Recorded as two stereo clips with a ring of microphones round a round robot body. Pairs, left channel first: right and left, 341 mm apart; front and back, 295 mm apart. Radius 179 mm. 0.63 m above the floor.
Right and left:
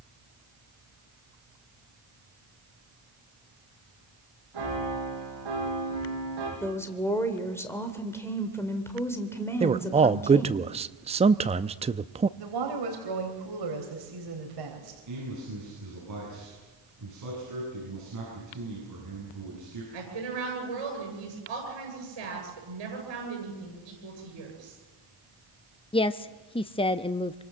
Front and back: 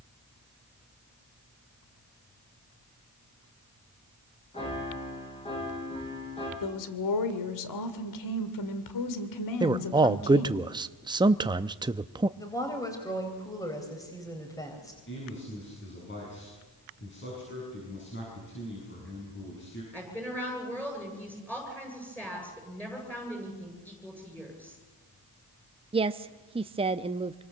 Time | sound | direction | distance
4.5 | a piano | 70° left | 10 m
6.6 | a woman speaking | 5° right | 2 m
9.6 | a man speaking | 130° left | 0.6 m
12.4 | a woman speaking | 80° left | 4 m
15.1 | a man speaking | 50° left | 8.5 m
19.9 | a woman speaking | 85° left | 9 m
25.9 | a woman speaking | 140° right | 0.6 m